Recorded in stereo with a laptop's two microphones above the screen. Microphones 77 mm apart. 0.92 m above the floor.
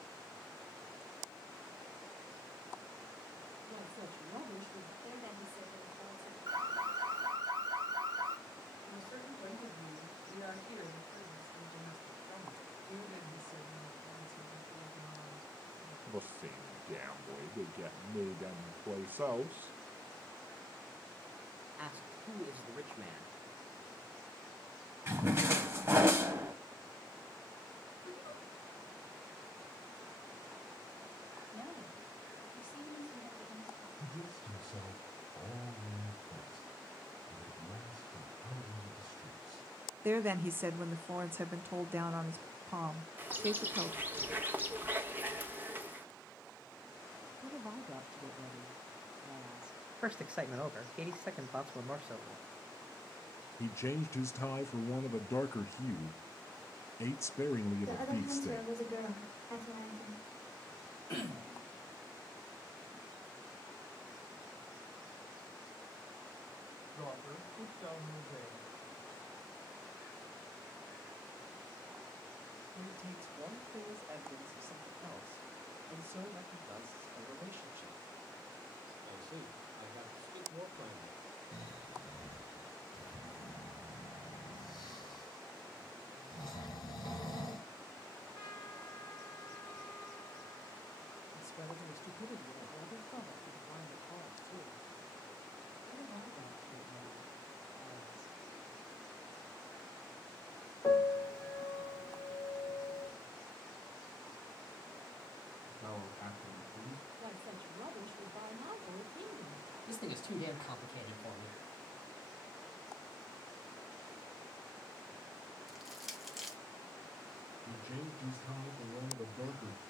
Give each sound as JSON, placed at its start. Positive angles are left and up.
{"t": 3.7, "sound": "a woman speaking", "side_deg": -65, "distance_m": 1.4}
{"t": 5.0, "sound": "a woman speaking", "side_deg": -30, "distance_m": 1.7}
{"t": 6.5, "sound": "an alarm", "side_deg": -55, "distance_m": 0.8}
{"t": 8.9, "sound": "a woman speaking", "side_deg": 65, "distance_m": 2.5}
{"t": 12.9, "sound": "a woman speaking", "side_deg": 10, "distance_m": 3.0}
{"t": 16.1, "sound": "a man speaking", "side_deg": -25, "distance_m": 0.7}
{"t": 21.8, "sound": "a man speaking", "side_deg": -20, "distance_m": 0.8}
{"t": 25.1, "sound": "a splash", "side_deg": -30, "distance_m": 0.9}
{"t": 28.0, "sound": "a giggle", "side_deg": 70, "distance_m": 1.9}
{"t": 31.5, "sound": "a woman speaking", "side_deg": 25, "distance_m": 1.7}
{"t": 34.0, "sound": "a man speaking", "side_deg": 45, "distance_m": 4.0}
{"t": 40.0, "sound": "a woman speaking", "side_deg": -30, "distance_m": 0.6}
{"t": 43.2, "sound": "a bird", "side_deg": -25, "distance_m": 0.8}
{"t": 47.4, "sound": "a woman speaking", "side_deg": -10, "distance_m": 1.0}
{"t": 50.0, "sound": "a man speaking", "side_deg": -15, "distance_m": 0.8}
{"t": 53.6, "sound": "a man speaking", "side_deg": 35, "distance_m": 0.6}
{"t": 57.9, "sound": "a woman speaking", "side_deg": 40, "distance_m": 3.0}
{"t": 61.1, "sound": "throat clearing", "side_deg": 40, "distance_m": 2.5}
{"t": 67.0, "sound": "a woman speaking", "side_deg": 10, "distance_m": 2.5}
{"t": 72.8, "sound": "a man speaking", "side_deg": -30, "distance_m": 1.4}
{"t": 79.0, "sound": "a man speaking", "side_deg": -60, "distance_m": 1.7}
{"t": 81.5, "sound": "snoring", "side_deg": 65, "distance_m": 3.5}
{"t": 88.3, "sound": "a trumpet", "side_deg": 45, "distance_m": 4.0}
{"t": 91.3, "sound": "a woman speaking", "side_deg": 40, "distance_m": 0.8}
{"t": 95.9, "sound": "a woman speaking", "side_deg": 50, "distance_m": 2.5}
{"t": 100.8, "sound": "a piano", "side_deg": 30, "distance_m": 1.4}
{"t": 105.7, "sound": "a man speaking", "side_deg": 30, "distance_m": 4.5}
{"t": 107.2, "sound": "a woman speaking", "side_deg": -80, "distance_m": 1.4}
{"t": 109.9, "sound": "a man speaking", "side_deg": 80, "distance_m": 1.7}
{"t": 115.7, "sound": "crushing", "side_deg": -5, "distance_m": 0.8}
{"t": 117.7, "sound": "a man speaking", "side_deg": -20, "distance_m": 1.5}